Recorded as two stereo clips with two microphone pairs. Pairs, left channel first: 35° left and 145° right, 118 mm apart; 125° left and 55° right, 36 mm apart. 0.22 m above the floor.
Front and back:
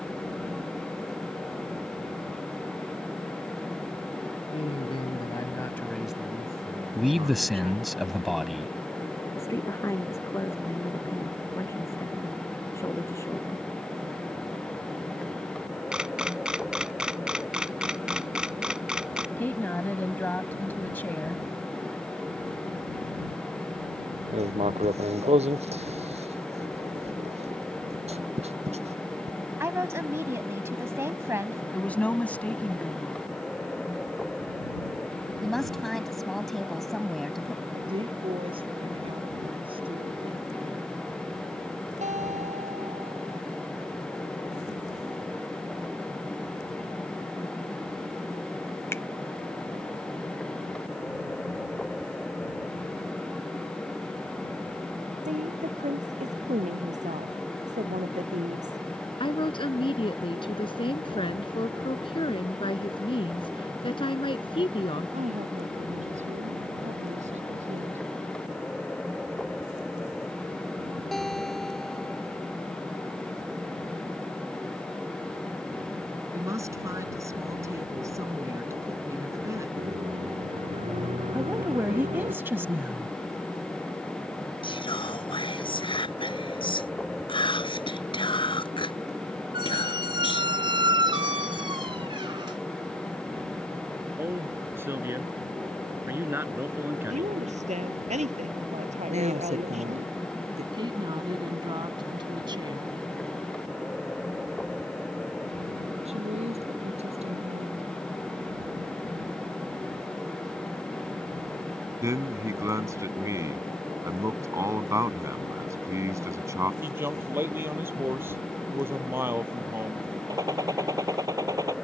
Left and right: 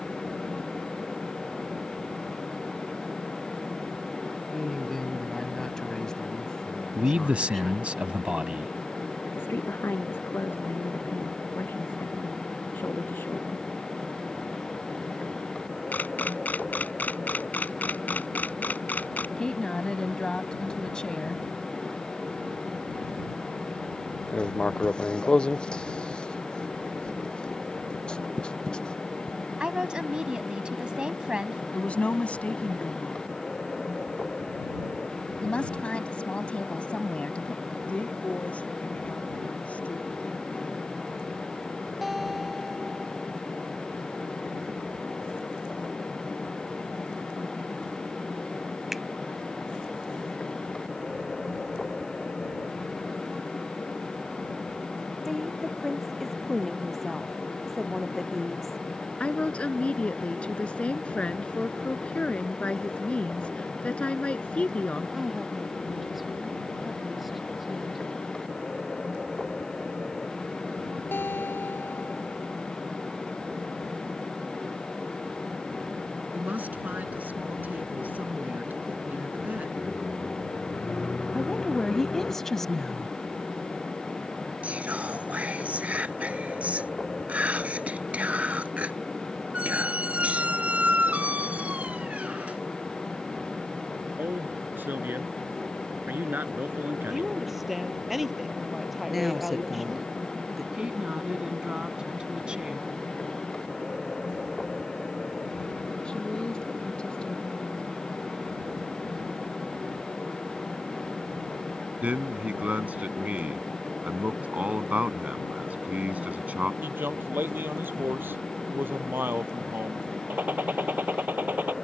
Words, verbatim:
Leave the sins of the body. The street behind was closed by near the pain, one can step in, shoulder to shoulder. Pete nodded and dropped into a chair. There's marker opening and closing. I wrote immediately to the same friend. There was no mistaking your work. We must find a small table somewhere to put big boys looking out for the stupid. Dave the Prince is cleaning himself, said one of the thieves. I wrote immediately to the same friend for procuring by his means that I might feed the ark. I have no privileges here, at least as yet. We must find a small table somewhere to put near the bed. I wonder where he is just now. It always happens after dark. Don't. Oh, Sylvia, are you not willful and cunning? Do you understand anything of my tirade? Now sit down. Pete nodded and dropped into a chair. She raised a protesting hand. Then he glanced at me and looked all about him as pleased as a child. He jumped lightly on his horse and was a mile from home.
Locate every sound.
4.5 s a man speaking: 40° left; by 8.0 s 165° right
7.0 s a man speaking: 55° right
9.3 s a woman speaking: 100° left
15.9 s a camera shutter: 130° left
19.4 s a woman speaking: 90° left
24.3 s writing: 175° right
29.6 s a woman speaking: 95° right
31.7 s a woman speaking: 100° left
35.4 s a woman speaking: 120° left
37.7 s a woman speaking: 170° left
42.0 s a guitar: 140° right
48.9 s a finger snap: 20° left
55.2 s a woman speaking: 150° right
59.2 s a woman speaking: 70° left
65.1 s a woman speaking: 145° right
71.1 s a guitar: 120° left
76.3 s a woman speaking: 85° right
79.8 s a microwave: 175° right
81.3 s a woman speaking: 175° left
84.6 s whispering: 10° right
89.5 s a squeak: 100° right
94.2 s a man speaking: 80° right
97.1 s a woman speaking: 140° right
99.1 s a woman speaking: 145° right
100.7 s a woman speaking: 115° right
106.0 s a woman speaking: 175° right
112.0 s a man speaking: 90° right
116.8 s a man speaking: 75° right
120.3 s a gunshot: 85° right